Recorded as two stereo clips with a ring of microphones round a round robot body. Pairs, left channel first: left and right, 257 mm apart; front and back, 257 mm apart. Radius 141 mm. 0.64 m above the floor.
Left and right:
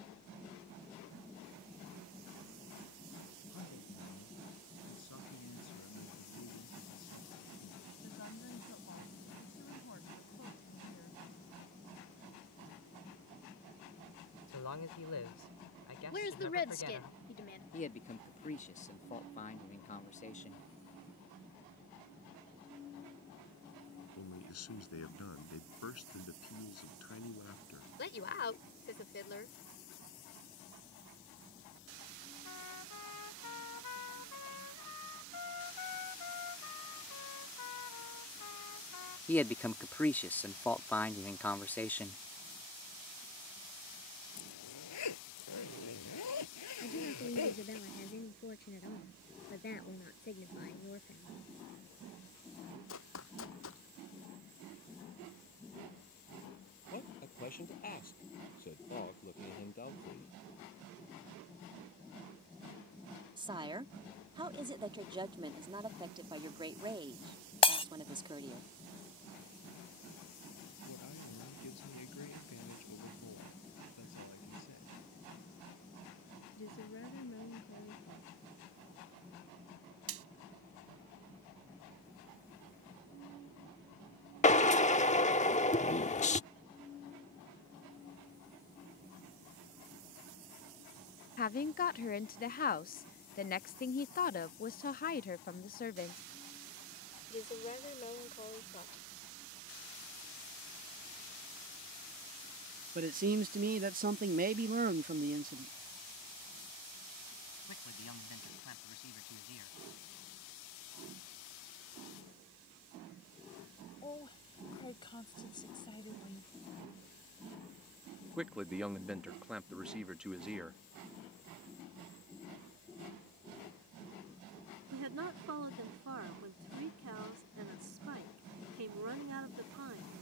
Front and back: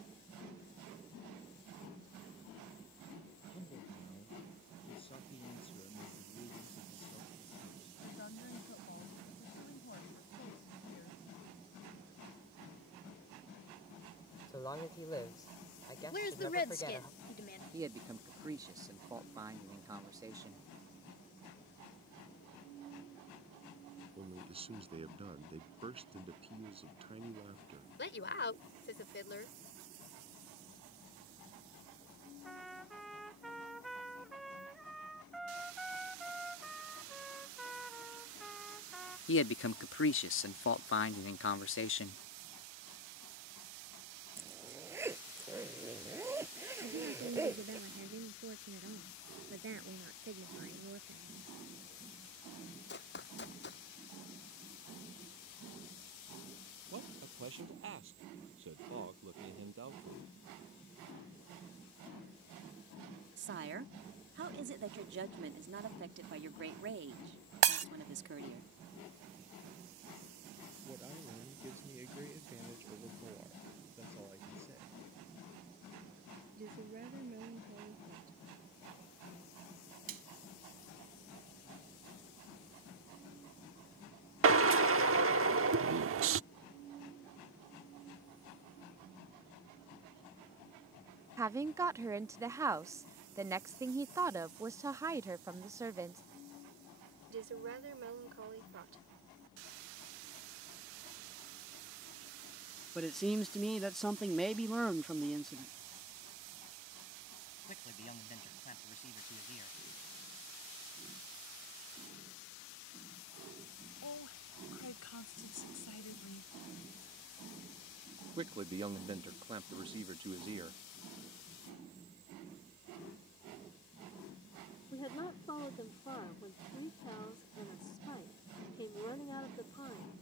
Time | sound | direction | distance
3.5 | a man speaking | 70° left | ?
8.0 | a woman speaking | 45° left | ?
14.5 | a man speaking | 75° left | ?
16.1 | a woman speaking | 45° left | ?
17.7 | a man speaking | 115° left | ?
24.2 | a man speaking | 115° left | ?
28.0 | a woman speaking | 40° left | ?
32.4 | a trumpet | 90° left | ?
39.3 | a man speaking | 10° left | ?
44.4 | a zipper | 100° left | ?
46.8 | a woman speaking | 140° left | ?
52.9 | running footsteps | 45° left | ?
56.9 | a man speaking | 145° left | ?
63.4 | a woman speaking | 155° right | ?
67.6 | breaking glass | 160° left | ?
70.8 | a man speaking | 100° left | ?
76.6 | a woman speaking | 125° left | ?
80.1 | frying | 120° right | ?
84.4 | a drill | 150° left | ?
91.4 | a woman speaking | 110° left | ?
97.3 | a woman speaking | 150° left | ?
103.0 | a man speaking | 90° right | ?
107.7 | a man speaking | 60° left | ?
114.0 | a woman speaking | 15° left | ?
118.4 | a man speaking | 170° right | ?
124.9 | a woman speaking | 75° right | ?